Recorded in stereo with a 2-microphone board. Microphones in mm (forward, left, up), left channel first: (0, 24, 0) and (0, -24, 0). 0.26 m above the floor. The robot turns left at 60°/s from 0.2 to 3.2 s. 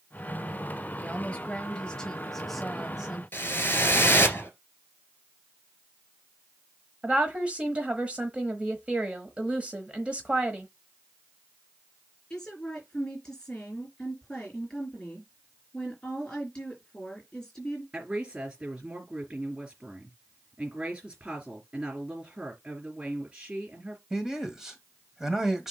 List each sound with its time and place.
1.0 s a woman speaking: 25° left (ahead or behind), 1.0 m; by 3.2 s 15° right (ahead or behind), 1.0 m
3.3 s a whoosh: 45° left (ahead or behind), 2 m
7.0 s a woman speaking: 25° right (ahead or behind), 1.0 m
12.3 s a woman speaking: 15° left (ahead or behind), 5 m
17.9 s a woman speaking: 20° right (ahead or behind), 2.5 m
24.1 s a man speaking: 10° right (ahead or behind), 1.4 m